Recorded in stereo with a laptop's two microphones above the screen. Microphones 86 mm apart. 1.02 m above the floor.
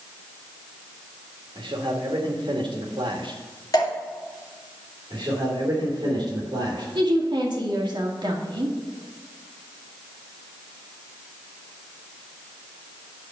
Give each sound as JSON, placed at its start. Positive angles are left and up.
{"t": 1.6, "sound": "a man speaking", "side_deg": -75, "distance_m": 1.9}
{"t": 3.7, "sound": "dripping", "side_deg": 45, "distance_m": 2.5}
{"t": 5.1, "sound": "a man speaking", "side_deg": -60, "distance_m": 3.0}
{"t": 7.0, "sound": "a woman speaking", "side_deg": -65, "distance_m": 2.0}